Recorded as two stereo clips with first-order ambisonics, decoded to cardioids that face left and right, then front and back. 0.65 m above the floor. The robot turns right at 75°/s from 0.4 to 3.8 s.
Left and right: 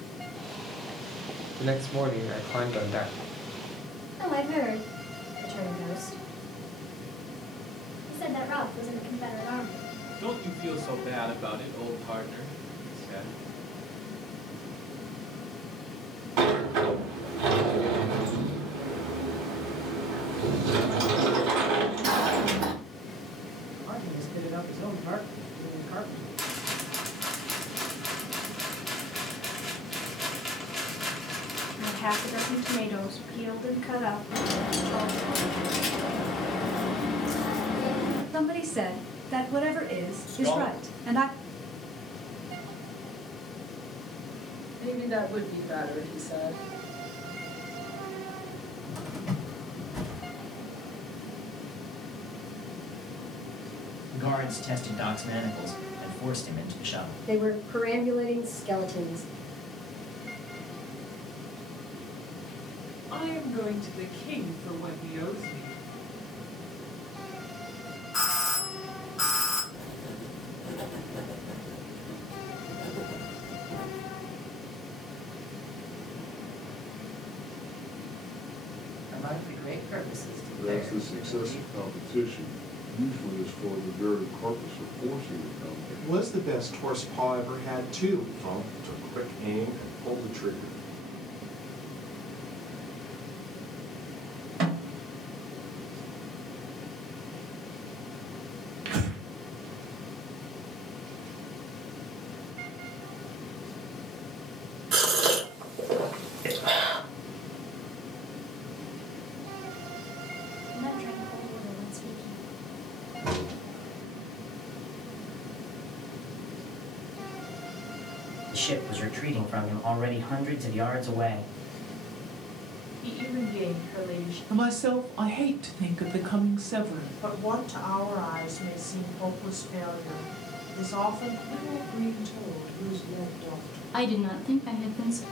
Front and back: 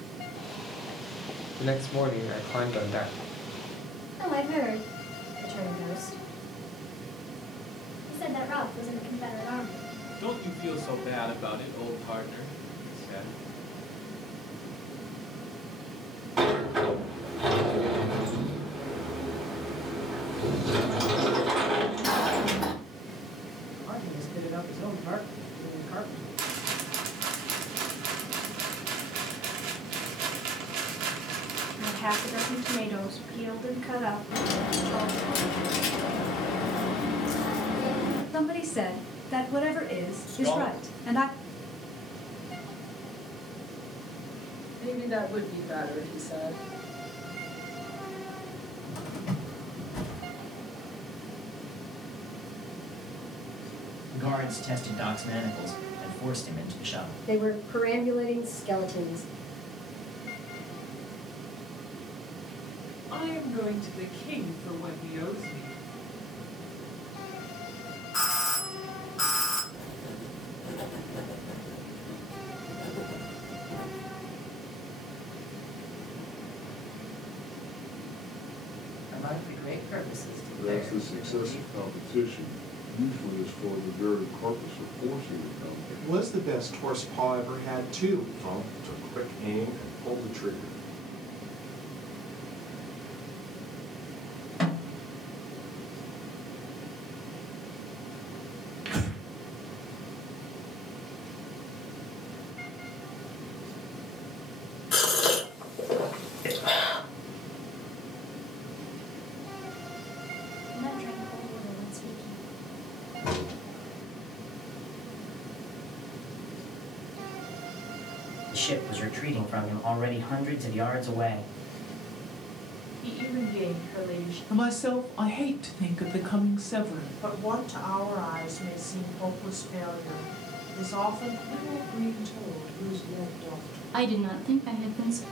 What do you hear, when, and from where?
1.6 s a man speaking: 55° right, 0.5 m; by 3.1 s 65° left, 0.5 m
4.2 s a woman speaking: 10° left, 1.0 m
8.1 s a woman speaking: 40° left, 1.1 m
10.2 s a man speaking: 15° right, 0.7 m
16.4 s a sliding door: 105° right, 0.9 m
22.0 s a cough: 85° right, 0.9 m
23.9 s a man speaking: 105° right, 1.3 m
26.4 s a rattle: straight behind, 0.6 m
31.8 s a woman speaking: 110° left, 0.7 m
34.3 s a dropped coin: 30° left, 0.5 m
38.3 s a woman speaking: 50° right, 0.5 m
40.3 s a man speaking: 50° left, 1.0 m
44.8 s a woman speaking: 95° right, 1.3 m
48.5 s a cupboard door: straight ahead, 1.2 m
54.1 s a man speaking: 105° left, 0.8 m
57.3 s a woman speaking: 20° right, 1.1 m
63.1 s a woman speaking: 45° left, 0.9 m
68.1 s a doorbell: 30° left, 0.9 m
69.7 s writing: 25° left, 0.9 m
79.1 s a man speaking: 25° right, 1.3 m
80.6 s a man speaking: 10° left, 1.3 m
85.9 s a man speaking: 150° right, 0.8 m
88.4 s a man speaking: 115° right, 0.9 m
94.6 s a snare drum: 85° right, 1.2 m
98.8 s breathing: 110° right, 0.5 m
104.9 s a gasp: 50° right, 0.8 m
110.7 s a woman speaking: 55° left, 1.5 m
113.2 s a crack: 30° right, 0.7 m
118.5 s a man speaking: 10° right, 1.9 m
123.0 s a woman speaking: 90° left, 1.0 m
124.5 s a woman speaking: 80° right, 0.7 m
127.2 s a woman speaking: 50° left, 1.4 m
131.4 s a woman speaking: 85° left, 0.8 m
133.9 s a woman speaking: 160° left, 0.5 m